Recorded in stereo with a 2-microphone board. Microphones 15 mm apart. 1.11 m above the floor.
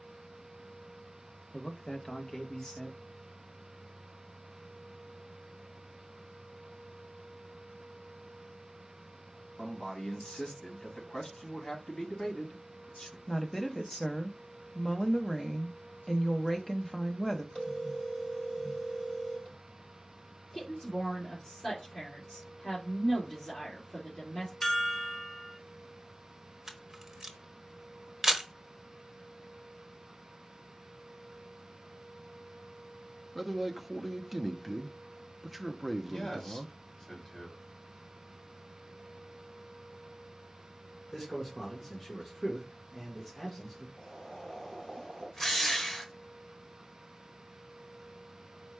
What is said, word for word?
The look that dog gave me said, somebody insisted that the question would have to be debated. Not a bit of it, sir. Mow in the rain, and you'll rake in fine weather. Kittens born of such parents have no desire for the domestic. Rather like holding a guinea pig, but you're a brave little yes, dog. Said Tip. This correspondence ensures truth and its absence of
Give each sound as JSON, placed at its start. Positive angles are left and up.
{"t": 1.5, "sound": "a man speaking", "side_deg": 75, "distance_m": 0.7}
{"t": 9.6, "sound": "a man speaking", "side_deg": 65, "distance_m": 2.0}
{"t": 13.3, "sound": "a woman speaking", "side_deg": 20, "distance_m": 0.7}
{"t": 17.6, "sound": "a phone ringing", "side_deg": 35, "distance_m": 3.5}
{"t": 20.5, "sound": "a woman speaking", "side_deg": 50, "distance_m": 2.0}
{"t": 24.6, "sound": "a chime", "side_deg": 45, "distance_m": 1.1}
{"t": 26.7, "sound": "a camera shutter", "side_deg": -25, "distance_m": 0.8}
{"t": 33.4, "sound": "a man speaking", "side_deg": -5, "distance_m": 0.5}
{"t": 36.1, "sound": "a man speaking", "side_deg": 40, "distance_m": 2.5}
{"t": 41.1, "sound": "a man speaking", "side_deg": 25, "distance_m": 1.3}
{"t": 44.0, "sound": "boiling", "side_deg": 70, "distance_m": 2.0}
{"t": 45.4, "sound": "a drill", "side_deg": 35, "distance_m": 1.7}